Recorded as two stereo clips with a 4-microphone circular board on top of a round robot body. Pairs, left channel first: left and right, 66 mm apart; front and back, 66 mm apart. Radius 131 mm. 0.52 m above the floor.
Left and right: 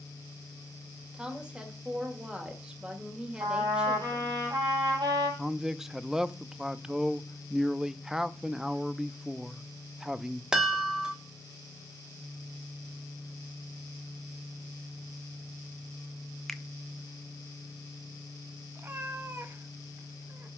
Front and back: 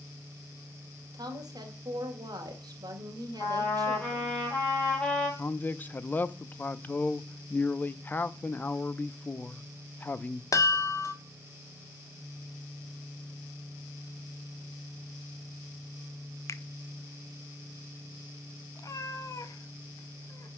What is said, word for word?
Thomas had four wives, by whom he had eight children. Hans X had left the plateau nearly half an hour before, having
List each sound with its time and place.
1.1 s a woman speaking: 165° right, 1.9 m
3.4 s a trumpet: 65° right, 6 m
5.4 s a man speaking: 15° right, 0.6 m
10.5 s a chime: 10° right, 1.7 m
16.5 s a finger snap: 10° left, 0.7 m
18.8 s a cat meowing: 35° right, 1.1 m